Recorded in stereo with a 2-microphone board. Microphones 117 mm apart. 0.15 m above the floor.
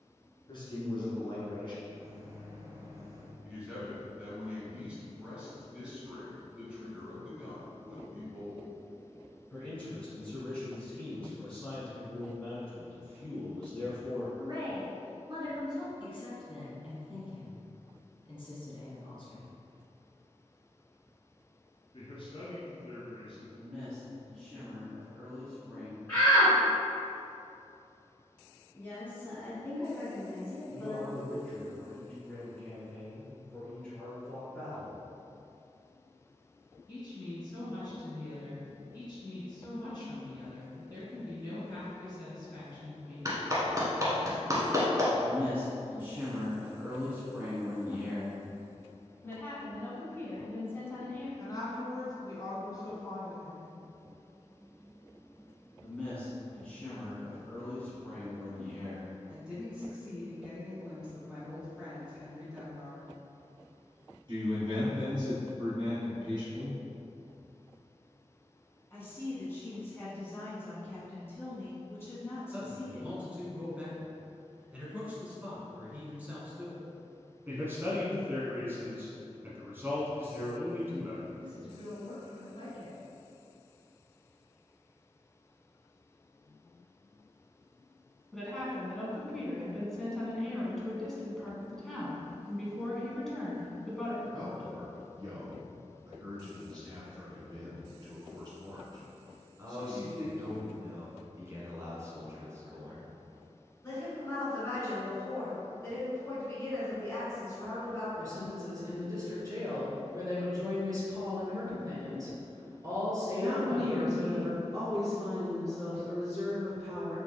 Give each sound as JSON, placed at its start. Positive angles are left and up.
{"t": 0.5, "sound": "a man speaking", "side_deg": 45, "distance_m": 1.5}
{"t": 1.9, "sound": "a microwave", "side_deg": -30, "distance_m": 1.0}
{"t": 3.4, "sound": "a man speaking", "side_deg": -10, "distance_m": 1.4}
{"t": 9.5, "sound": "a man speaking", "side_deg": 10, "distance_m": 1.4}
{"t": 14.4, "sound": "a woman speaking", "side_deg": -40, "distance_m": 1.7}
{"t": 16.0, "sound": "a woman speaking", "side_deg": 50, "distance_m": 1.8}
{"t": 21.9, "sound": "a man speaking", "side_deg": 50, "distance_m": 1.7}
{"t": 23.6, "sound": "a man speaking", "side_deg": -10, "distance_m": 1.4}
{"t": 26.1, "sound": "a shout", "side_deg": 15, "distance_m": 1.5}
{"t": 28.7, "sound": "a woman speaking", "side_deg": 15, "distance_m": 1.6}
{"t": 30.7, "sound": "a man speaking", "side_deg": 5, "distance_m": 1.8}
{"t": 36.9, "sound": "a woman speaking", "side_deg": 25, "distance_m": 2.0}
{"t": 43.2, "sound": "a clap", "side_deg": -30, "distance_m": 1.0}
{"t": 45.2, "sound": "a man speaking", "side_deg": -15, "distance_m": 1.3}
{"t": 49.2, "sound": "a woman speaking", "side_deg": 20, "distance_m": 1.0}
{"t": 51.4, "sound": "a woman speaking", "side_deg": 35, "distance_m": 1.4}
{"t": 55.8, "sound": "a man speaking", "side_deg": 10, "distance_m": 1.3}
{"t": 59.3, "sound": "a woman speaking", "side_deg": -5, "distance_m": 1.7}
{"t": 64.3, "sound": "a man speaking", "side_deg": -50, "distance_m": 1.8}
{"t": 68.9, "sound": "a woman speaking", "side_deg": 20, "distance_m": 1.6}
{"t": 72.5, "sound": "a man speaking", "side_deg": -10, "distance_m": 1.3}
{"t": 77.5, "sound": "a man speaking", "side_deg": -20, "distance_m": 1.2}
{"t": 81.4, "sound": "a woman speaking", "side_deg": 50, "distance_m": 1.9}
{"t": 88.3, "sound": "a woman speaking", "side_deg": 5, "distance_m": 1.0}
{"t": 94.2, "sound": "a man speaking", "side_deg": -35, "distance_m": 1.9}
{"t": 99.6, "sound": "a man speaking", "side_deg": -25, "distance_m": 1.2}
{"t": 103.8, "sound": "a woman speaking", "side_deg": 20, "distance_m": 2.0}
{"t": 108.2, "sound": "a woman speaking", "side_deg": -30, "distance_m": 1.9}
{"t": 113.4, "sound": "a woman speaking", "side_deg": -30, "distance_m": 1.4}